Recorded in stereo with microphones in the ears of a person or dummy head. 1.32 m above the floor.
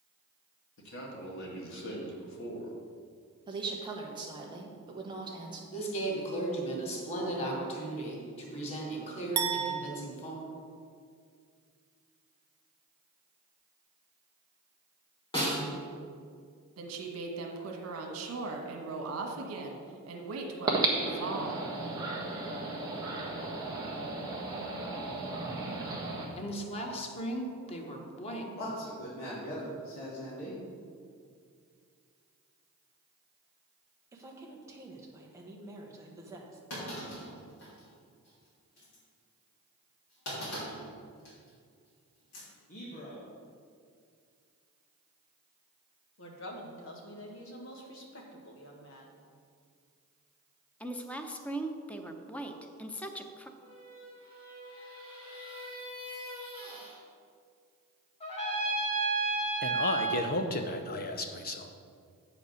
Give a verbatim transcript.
The capital may be the same as before. Alicia colored slightly, but would not answer. This gave the clergyman a splendid opportunity to present a clear and convincing point. Then she bade them put her on shore and row off again, and wait what would befall. And this last spring, they were white. Lots of good men together, said Sandy. If I can obtain it by any merit I possess. Ibra. Lord Drummond tells me that he's a most respectable young man. And this last spring, they were white, and such a cr- And I get home tonight, I ask myself.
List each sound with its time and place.
0.8 s a man speaking: 80° left, 1.6 m
3.5 s a woman speaking: 10° right (ahead or behind), 1.2 m
5.7 s a woman speaking: 25° left (ahead or behind), 2.5 m
9.4 s a clink: 30° right (ahead or behind), 0.6 m
15.3 s a snare drum: 35° left (ahead or behind), 3 m
16.8 s a woman speaking: 80° right, 1.3 m
20.7 s breathing: 10° right (ahead or behind), 1.4 m
26.4 s a woman speaking: 25° left (ahead or behind), 1.3 m
28.6 s a man speaking: 60° left (ahead or behind), 2 m
34.1 s a woman speaking: 5° right (ahead or behind), 1.1 m
36.7 s a clunk: 75° left (ahead or behind), 3.5 m
42.7 s a man speaking: 55° left (ahead or behind), 1.6 m
46.2 s a woman speaking: 75° left (ahead or behind), 1.7 m
50.8 s a woman speaking: centre (ahead or behind), 0.7 m
53.6 s a squeak: 35° left (ahead or behind), 3 m
58.2 s a trumpet: 45° left (ahead or behind), 1.6 m
59.6 s a man speaking: 60° left (ahead or behind), 0.7 m